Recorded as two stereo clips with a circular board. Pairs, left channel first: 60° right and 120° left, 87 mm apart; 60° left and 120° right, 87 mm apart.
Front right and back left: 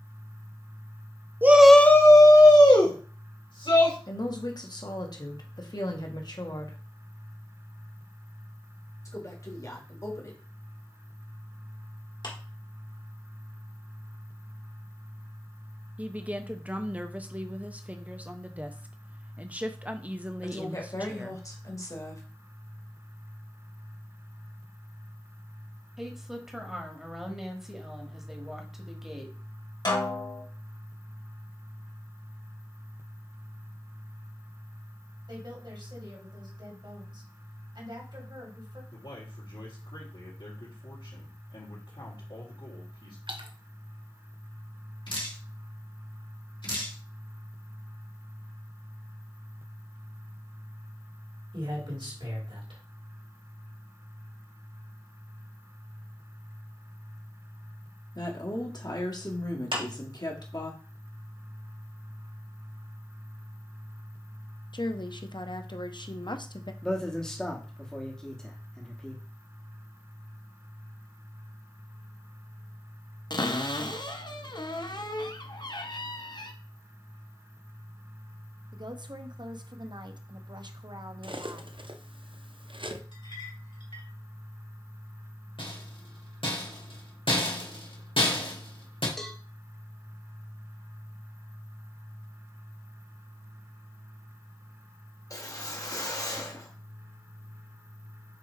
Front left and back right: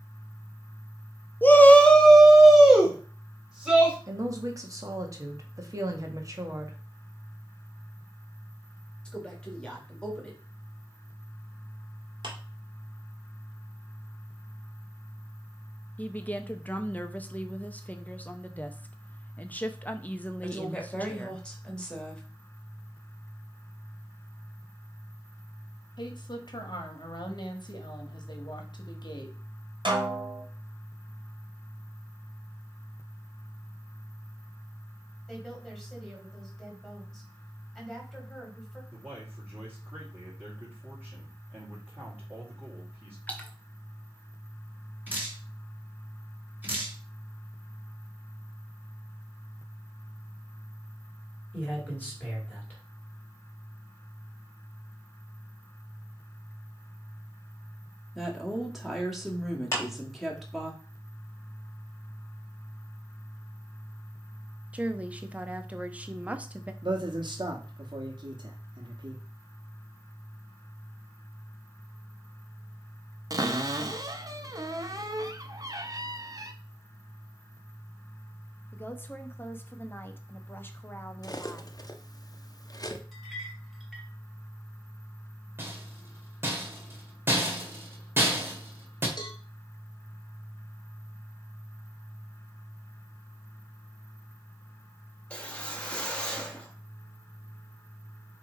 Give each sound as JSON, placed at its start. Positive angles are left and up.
{"t": 1.4, "sound": "a shout", "azimuth_deg": 95, "distance_m": 0.7}
{"t": 4.1, "sound": "a woman speaking", "azimuth_deg": -80, "distance_m": 1.4}
{"t": 9.1, "sound": "a man speaking", "azimuth_deg": -15, "distance_m": 1.7}
{"t": 12.2, "sound": "a clap", "azimuth_deg": -90, "distance_m": 2.0}
{"t": 16.0, "sound": "a woman speaking", "azimuth_deg": 90, "distance_m": 0.7}
{"t": 20.4, "sound": "a woman speaking", "azimuth_deg": -20, "distance_m": 1.8}
{"t": 26.0, "sound": "a woman speaking", "azimuth_deg": 35, "distance_m": 1.3}
{"t": 29.9, "sound": "a snare drum", "azimuth_deg": -95, "distance_m": 2.5}
{"t": 35.3, "sound": "a woman speaking", "azimuth_deg": 145, "distance_m": 3.0}
{"t": 38.9, "sound": "a man speaking", "azimuth_deg": -55, "distance_m": 2.5}
{"t": 43.3, "sound": "a splash", "azimuth_deg": 130, "distance_m": 1.1}
{"t": 45.1, "sound": "dripping", "azimuth_deg": -50, "distance_m": 2.5}
{"t": 51.5, "sound": "a man speaking", "azimuth_deg": 130, "distance_m": 3.5}
{"t": 58.1, "sound": "a woman speaking", "azimuth_deg": -30, "distance_m": 1.7}
{"t": 59.7, "sound": "a clap", "azimuth_deg": 120, "distance_m": 3.0}
{"t": 64.7, "sound": "a woman speaking", "azimuth_deg": -50, "distance_m": 0.8}
{"t": 66.8, "sound": "a man speaking", "azimuth_deg": -140, "distance_m": 1.2}
{"t": 73.3, "sound": "a cupboard door", "azimuth_deg": -80, "distance_m": 0.8}
{"t": 78.7, "sound": "a woman speaking", "azimuth_deg": 120, "distance_m": 0.9}
{"t": 81.2, "sound": "cutlery clinking", "azimuth_deg": 105, "distance_m": 0.6}
{"t": 83.1, "sound": "a clink", "azimuth_deg": -35, "distance_m": 1.8}
{"t": 85.6, "sound": "a rattle", "azimuth_deg": -55, "distance_m": 1.8}
{"t": 89.2, "sound": "a cowbell", "azimuth_deg": 25, "distance_m": 1.2}
{"t": 95.3, "sound": "a whoosh", "azimuth_deg": -15, "distance_m": 1.1}